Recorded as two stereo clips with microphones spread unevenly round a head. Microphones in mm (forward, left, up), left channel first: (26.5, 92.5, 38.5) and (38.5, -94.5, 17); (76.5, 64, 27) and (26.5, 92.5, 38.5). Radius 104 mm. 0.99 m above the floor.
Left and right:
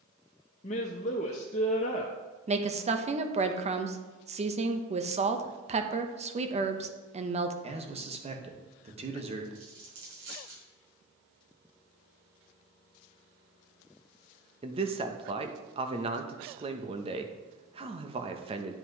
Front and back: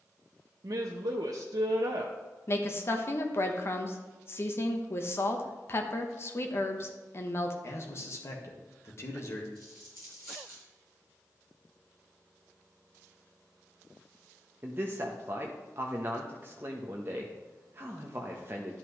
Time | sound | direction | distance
0.6 | a woman speaking | 150° left | 0.8 m
2.5 | a woman speaking | 45° right | 1.0 m
7.6 | a man speaking | 40° right | 1.5 m
9.6 | a dropped coin | 80° right | 4.5 m
14.6 | a man speaking | 145° right | 0.8 m